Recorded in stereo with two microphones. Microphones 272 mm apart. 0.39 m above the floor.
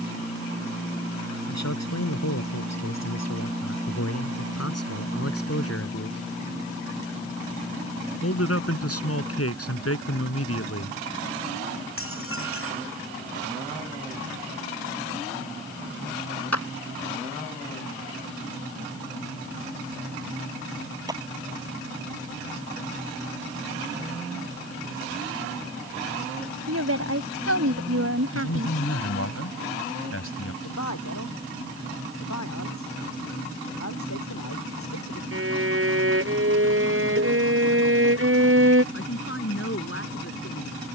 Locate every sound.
1.5 s a man speaking: 80° left; by 6.2 s 55° left (ahead or behind)
8.2 s a man speaking: 60° left (ahead or behind)
12.0 s dishes clattering: 50° left (ahead or behind)
16.5 s a clap: 80° left
21.1 s a clap: 15° right (ahead or behind)
26.7 s a woman speaking: 60° right (ahead or behind)
28.3 s a man speaking: 65° left (ahead or behind)
30.6 s a man speaking: 85° left
35.3 s a violin: 50° right (ahead or behind)
38.9 s a woman speaking: 50° left (ahead or behind)